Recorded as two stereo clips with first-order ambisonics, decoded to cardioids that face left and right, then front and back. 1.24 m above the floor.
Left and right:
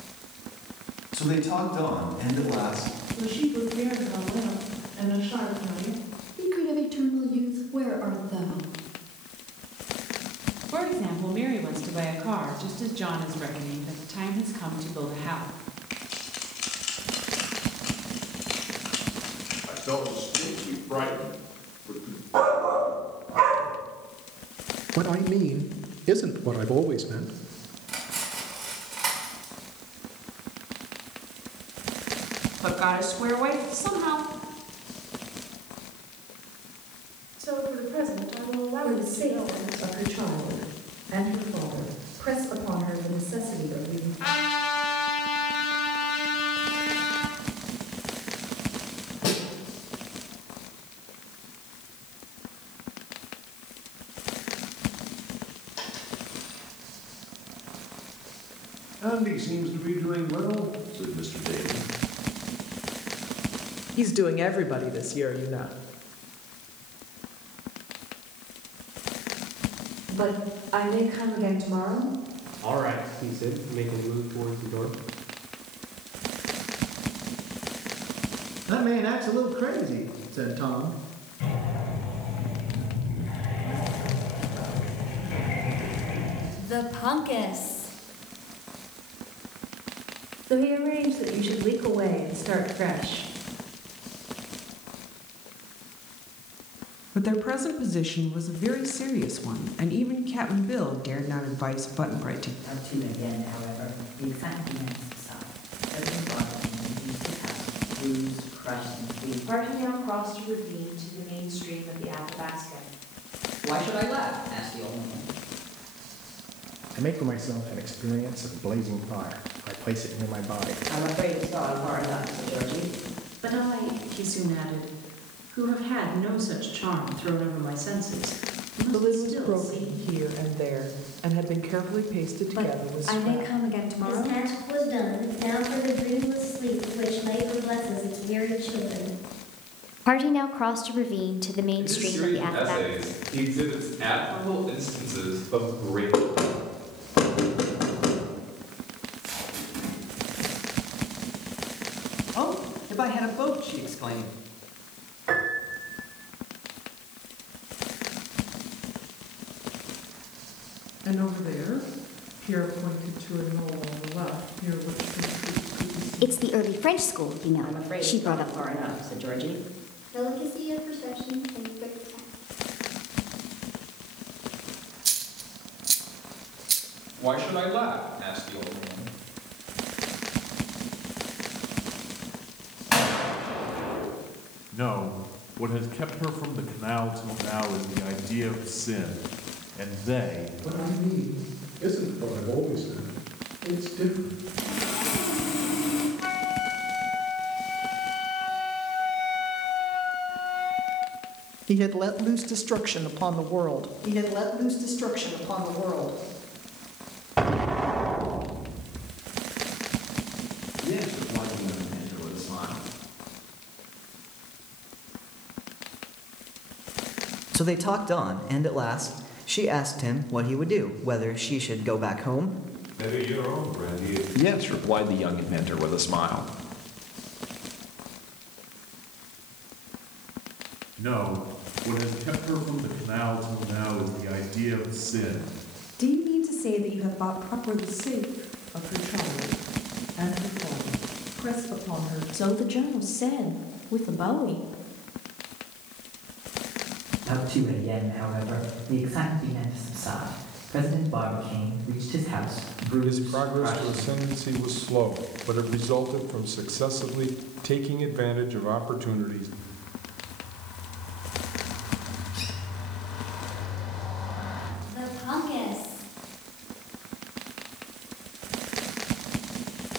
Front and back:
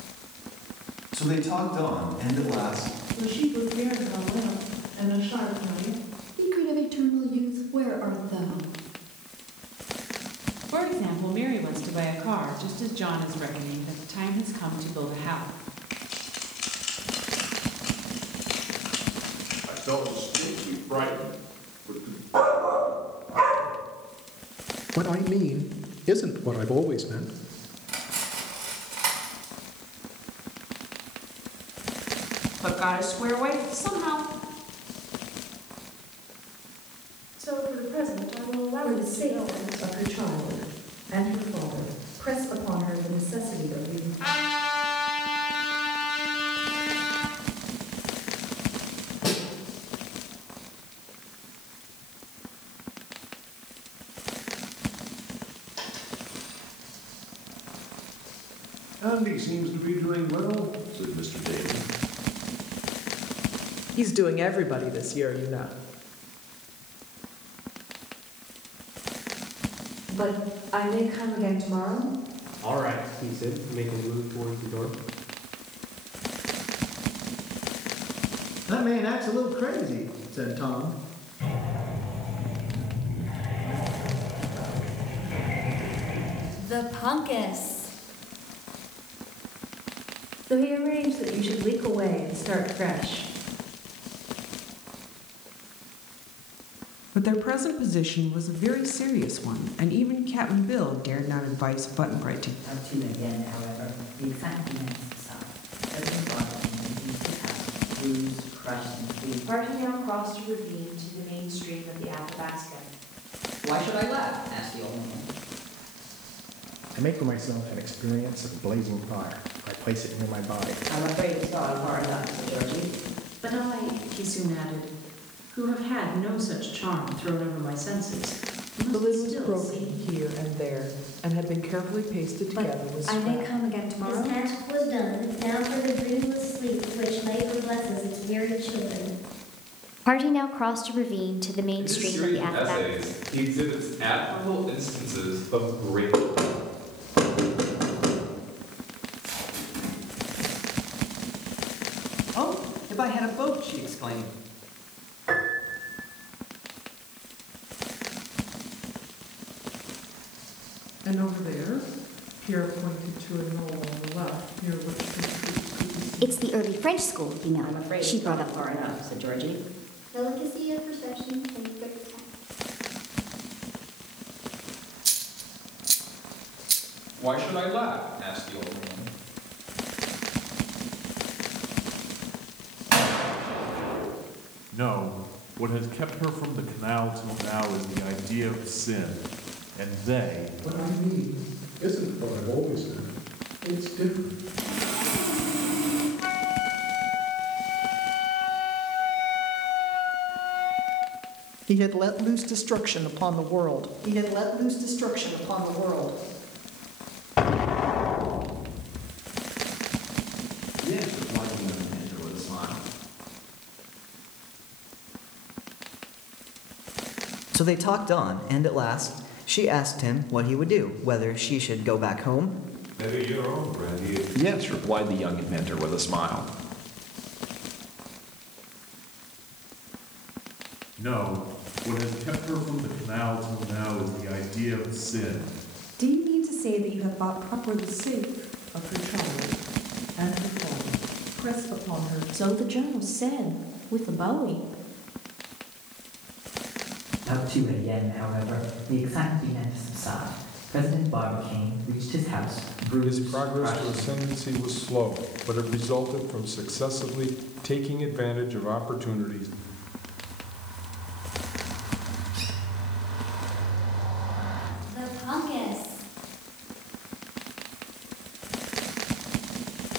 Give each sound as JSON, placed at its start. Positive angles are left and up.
{"t": 1.1, "sound": "a man speaking", "azimuth_deg": 75, "distance_m": 3.5}
{"t": 3.2, "sound": "a woman speaking", "azimuth_deg": -170, "distance_m": 3.5}
{"t": 6.4, "sound": "a woman speaking", "azimuth_deg": -170, "distance_m": 2.0}
{"t": 10.7, "sound": "a woman speaking", "azimuth_deg": -165, "distance_m": 1.7}
{"t": 15.9, "sound": "keys jangling", "azimuth_deg": 65, "distance_m": 1.5}
{"t": 19.7, "sound": "a man speaking", "azimuth_deg": 150, "distance_m": 2.0}
{"t": 22.3, "sound": "a shout", "azimuth_deg": -125, "distance_m": 1.6}
{"t": 25.0, "sound": "a man speaking", "azimuth_deg": -85, "distance_m": 0.6}
{"t": 27.9, "sound": "cutlery clinking", "azimuth_deg": -160, "distance_m": 2.5}
{"t": 32.6, "sound": "a woman speaking", "azimuth_deg": -95, "distance_m": 1.8}
{"t": 37.4, "sound": "a woman speaking", "azimuth_deg": -115, "distance_m": 2.5}
{"t": 38.8, "sound": "a woman speaking", "azimuth_deg": -120, "distance_m": 3.5}
{"t": 44.2, "sound": "a trumpet", "azimuth_deg": 70, "distance_m": 2.5}
{"t": 49.2, "sound": "a snare drum", "azimuth_deg": 85, "distance_m": 4.5}
{"t": 55.8, "sound": "a dropped coin", "azimuth_deg": 110, "distance_m": 5.0}
{"t": 59.0, "sound": "a man speaking", "azimuth_deg": 180, "distance_m": 1.5}
{"t": 64.0, "sound": "a woman speaking", "azimuth_deg": 45, "distance_m": 0.7}
{"t": 70.1, "sound": "a woman speaking", "azimuth_deg": -100, "distance_m": 4.5}
{"t": 72.6, "sound": "a man speaking", "azimuth_deg": -105, "distance_m": 1.1}
{"t": 78.7, "sound": "a man speaking", "azimuth_deg": -80, "distance_m": 1.2}
{"t": 81.4, "sound": "breathing", "azimuth_deg": 70, "distance_m": 4.5}
{"t": 86.6, "sound": "a woman speaking", "azimuth_deg": 55, "distance_m": 1.1}
{"t": 90.5, "sound": "a woman speaking", "azimuth_deg": -110, "distance_m": 1.6}
{"t": 97.2, "sound": "a woman speaking", "azimuth_deg": 20, "distance_m": 0.8}
{"t": 102.6, "sound": "a man speaking", "azimuth_deg": 105, "distance_m": 4.5}
{"t": 109.5, "sound": "a woman speaking", "azimuth_deg": 165, "distance_m": 3.5}
{"t": 113.6, "sound": "a man speaking", "azimuth_deg": -165, "distance_m": 2.0}
{"t": 117.0, "sound": "a man speaking", "azimuth_deg": -150, "distance_m": 0.6}
{"t": 120.9, "sound": "a woman speaking", "azimuth_deg": -160, "distance_m": 4.5}
{"t": 123.4, "sound": "a woman speaking", "azimuth_deg": -100, "distance_m": 3.0}
{"t": 128.9, "sound": "a woman speaking", "azimuth_deg": -95, "distance_m": 1.1}
{"t": 132.5, "sound": "a woman speaking", "azimuth_deg": 70, "distance_m": 1.0}
{"t": 134.0, "sound": "a woman speaking", "azimuth_deg": 75, "distance_m": 4.5}
{"t": 140.1, "sound": "a woman speaking", "azimuth_deg": 70, "distance_m": 0.6}
{"t": 141.8, "sound": "a man speaking", "azimuth_deg": -150, "distance_m": 4.5}
{"t": 146.1, "sound": "knocking", "azimuth_deg": 130, "distance_m": 1.4}
{"t": 148.9, "sound": "tape being pulled", "azimuth_deg": -145, "distance_m": 2.5}
{"t": 152.3, "sound": "a man speaking", "azimuth_deg": 55, "distance_m": 1.5}
{"t": 155.3, "sound": "a piano", "azimuth_deg": -125, "distance_m": 2.0}
{"t": 161.1, "sound": "a woman speaking", "azimuth_deg": 55, "distance_m": 1.9}
{"t": 166.2, "sound": "a woman speaking", "azimuth_deg": 110, "distance_m": 0.7}
{"t": 167.6, "sound": "a woman speaking", "azimuth_deg": -170, "distance_m": 1.5}
{"t": 170.1, "sound": "a woman speaking", "azimuth_deg": 130, "distance_m": 4.0}
{"t": 175.1, "sound": "a dropped coin", "azimuth_deg": -140, "distance_m": 0.6}
{"t": 177.2, "sound": "a man speaking", "azimuth_deg": -115, "distance_m": 3.0}
{"t": 182.9, "sound": "a gunshot", "azimuth_deg": 165, "distance_m": 3.0}
{"t": 184.7, "sound": "a man speaking", "azimuth_deg": 165, "distance_m": 1.1}
{"t": 190.6, "sound": "a man speaking", "azimuth_deg": -160, "distance_m": 5.0}
{"t": 194.6, "sound": "sawing", "azimuth_deg": 135, "distance_m": 1.4}
{"t": 196.2, "sound": "a flute", "azimuth_deg": 35, "distance_m": 0.9}
{"t": 201.7, "sound": "a woman speaking", "azimuth_deg": -150, "distance_m": 0.6}
{"t": 204.1, "sound": "a woman speaking", "azimuth_deg": 155, "distance_m": 2.0}
{"t": 207.4, "sound": "an explosion", "azimuth_deg": -20, "distance_m": 0.5}
{"t": 210.8, "sound": "a man speaking", "azimuth_deg": 95, "distance_m": 2.5}
{"t": 217.5, "sound": "a man speaking", "azimuth_deg": 0, "distance_m": 0.6}
{"t": 223.0, "sound": "a man speaking", "azimuth_deg": 110, "distance_m": 3.0}
{"t": 224.3, "sound": "a man speaking", "azimuth_deg": 100, "distance_m": 0.8}
{"t": 231.0, "sound": "a man speaking", "azimuth_deg": -95, "distance_m": 2.5}
{"t": 236.0, "sound": "a woman speaking", "azimuth_deg": 140, "distance_m": 1.1}
{"t": 237.7, "sound": "a woman speaking", "azimuth_deg": 150, "distance_m": 1.7}
{"t": 242.3, "sound": "a woman speaking", "azimuth_deg": 125, "distance_m": 1.5}
{"t": 247.3, "sound": "a man speaking", "azimuth_deg": -130, "distance_m": 1.9}
{"t": 253.1, "sound": "a man speaking", "azimuth_deg": -85, "distance_m": 0.9}
{"t": 259.6, "sound": "a bird", "azimuth_deg": 125, "distance_m": 1.4}
{"t": 264.8, "sound": "a woman speaking", "azimuth_deg": 100, "distance_m": 4.0}